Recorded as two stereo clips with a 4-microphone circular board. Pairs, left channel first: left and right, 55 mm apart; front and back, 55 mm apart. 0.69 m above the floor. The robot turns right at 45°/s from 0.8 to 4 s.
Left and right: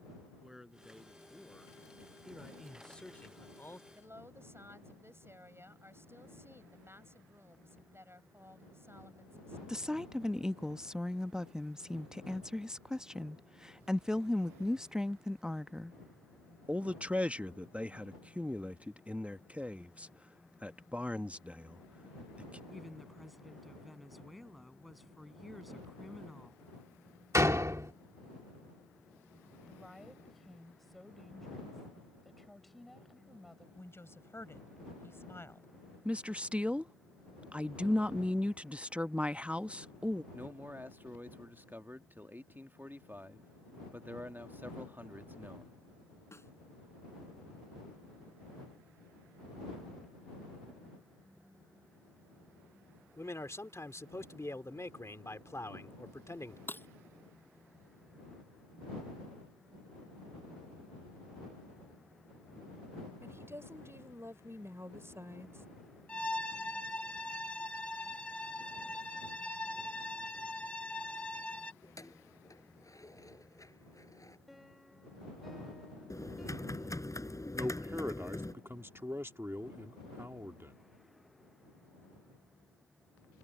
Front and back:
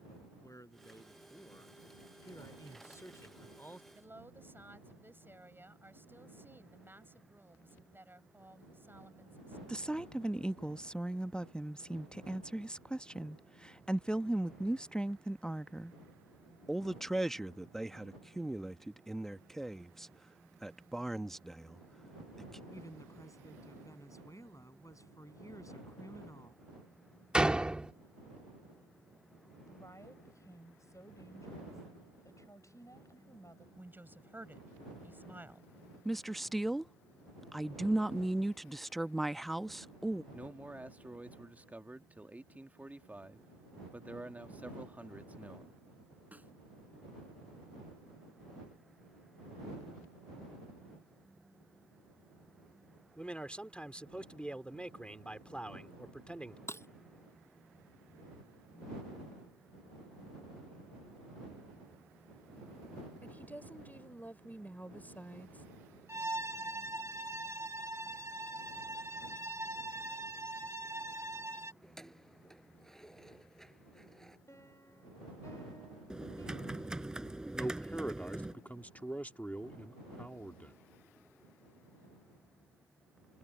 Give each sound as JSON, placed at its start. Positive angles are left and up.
{"t": 0.4, "sound": "a man speaking", "azimuth_deg": -10}
{"t": 2.2, "sound": "a man speaking", "azimuth_deg": -15}
{"t": 3.9, "sound": "a woman speaking", "azimuth_deg": -135}
{"t": 9.7, "sound": "a woman speaking", "azimuth_deg": -40}
{"t": 16.7, "sound": "a man speaking", "azimuth_deg": -75}
{"t": 22.7, "sound": "a woman speaking", "azimuth_deg": 0}
{"t": 27.3, "sound": "a door slam", "azimuth_deg": -105}
{"t": 29.7, "sound": "a woman speaking", "azimuth_deg": 0}
{"t": 33.8, "sound": "a woman speaking", "azimuth_deg": 130}
{"t": 36.0, "sound": "a woman speaking", "azimuth_deg": -85}
{"t": 40.3, "sound": "a man speaking", "azimuth_deg": -130}
{"t": 46.3, "sound": "a snare drum", "azimuth_deg": 125}
{"t": 53.2, "sound": "a man speaking", "azimuth_deg": 70}
{"t": 56.7, "sound": "breaking glass", "azimuth_deg": 40}
{"t": 63.2, "sound": "a woman speaking", "azimuth_deg": -55}
{"t": 66.1, "sound": "a violin", "azimuth_deg": 155}
{"t": 71.8, "sound": "keys jangling", "azimuth_deg": 85}
{"t": 74.5, "sound": "a piano", "azimuth_deg": -5}
{"t": 76.1, "sound": "typing on a keyboard", "azimuth_deg": 105}
{"t": 77.5, "sound": "a man speaking", "azimuth_deg": -55}